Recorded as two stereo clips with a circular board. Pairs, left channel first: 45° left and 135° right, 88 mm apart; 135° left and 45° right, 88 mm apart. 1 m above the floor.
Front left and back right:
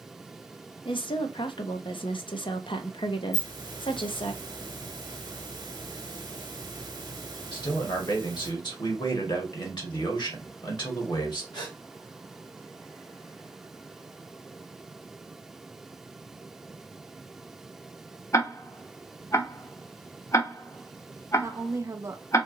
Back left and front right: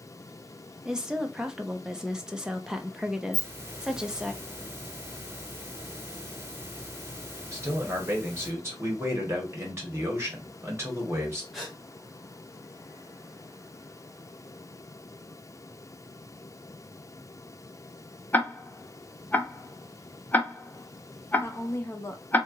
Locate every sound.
0.8 s a woman speaking: 35° left, 0.6 m
3.3 s a hiss: 105° right, 0.9 m
7.5 s a man speaking: 15° left, 1.4 m
11.5 s a gasp: 45° left, 1.3 m
18.3 s ticking: 75° left, 0.5 m
21.4 s a woman speaking: 175° right, 0.6 m